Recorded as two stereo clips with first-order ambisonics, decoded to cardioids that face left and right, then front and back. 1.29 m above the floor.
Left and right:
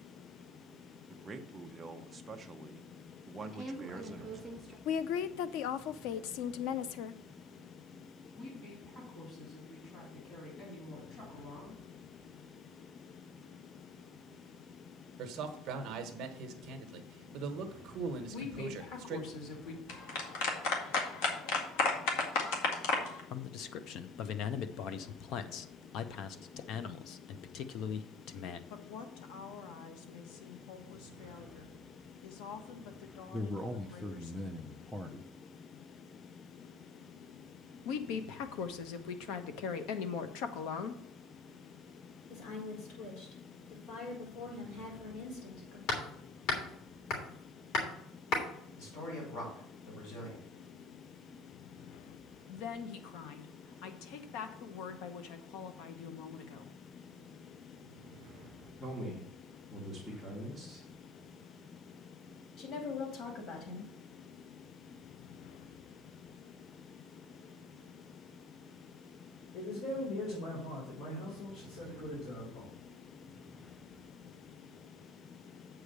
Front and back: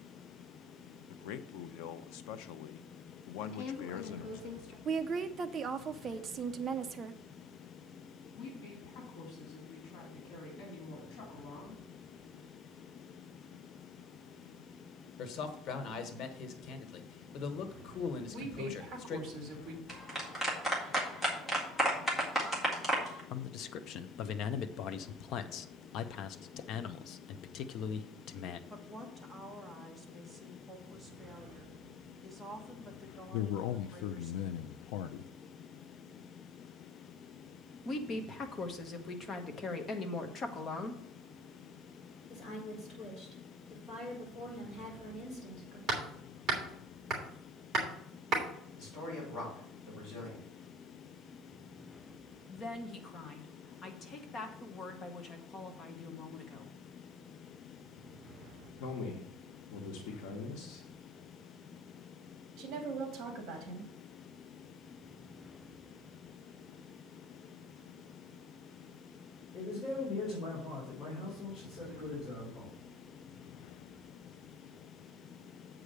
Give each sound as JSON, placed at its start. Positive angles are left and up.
{"t": 1.1, "sound": "a man speaking", "azimuth_deg": -15, "distance_m": 0.7}
{"t": 3.4, "sound": "a woman speaking", "azimuth_deg": 10, "distance_m": 2.0}
{"t": 4.8, "sound": "a woman speaking", "azimuth_deg": 115, "distance_m": 0.6}
{"t": 8.3, "sound": "a woman speaking", "azimuth_deg": 25, "distance_m": 3.5}
{"t": 15.2, "sound": "a man speaking", "azimuth_deg": -45, "distance_m": 1.2}
{"t": 18.3, "sound": "a woman speaking", "azimuth_deg": 120, "distance_m": 2.5}
{"t": 19.9, "sound": "a clap", "azimuth_deg": 85, "distance_m": 2.0}
{"t": 23.3, "sound": "a man speaking", "azimuth_deg": 45, "distance_m": 0.6}
{"t": 28.7, "sound": "a woman speaking", "azimuth_deg": 90, "distance_m": 1.4}
{"t": 33.3, "sound": "a man speaking", "azimuth_deg": 0, "distance_m": 0.5}
{"t": 37.9, "sound": "a woman speaking", "azimuth_deg": 65, "distance_m": 1.0}
{"t": 42.3, "sound": "a woman speaking", "azimuth_deg": 60, "distance_m": 4.5}
{"t": 45.9, "sound": "hammering", "azimuth_deg": 115, "distance_m": 3.0}
{"t": 48.8, "sound": "a man speaking", "azimuth_deg": 55, "distance_m": 5.5}
{"t": 52.5, "sound": "a woman speaking", "azimuth_deg": 65, "distance_m": 1.1}
{"t": 58.8, "sound": "a man speaking", "azimuth_deg": 5, "distance_m": 1.4}
{"t": 62.6, "sound": "a woman speaking", "azimuth_deg": 135, "distance_m": 2.5}
{"t": 69.5, "sound": "a man speaking", "azimuth_deg": 60, "distance_m": 4.5}